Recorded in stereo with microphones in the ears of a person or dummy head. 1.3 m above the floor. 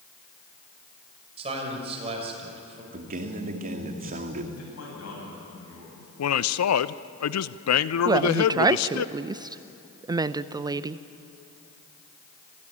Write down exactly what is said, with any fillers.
Silence lasted. Again and again it sounded. When I saw it, I just banged it over well, the head with a stick. Well, he tried to at least, amended the lady.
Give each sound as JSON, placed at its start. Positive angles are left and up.
{"t": 1.4, "sound": "a man speaking", "side_deg": -35, "distance_m": 5.5}
{"t": 2.9, "sound": "a man speaking", "side_deg": -45, "distance_m": 2.5}
{"t": 4.6, "sound": "a man speaking", "side_deg": 85, "distance_m": 8.5}
{"t": 6.2, "sound": "a man speaking", "side_deg": 90, "distance_m": 0.7}
{"t": 8.1, "sound": "a woman speaking", "side_deg": -25, "distance_m": 0.6}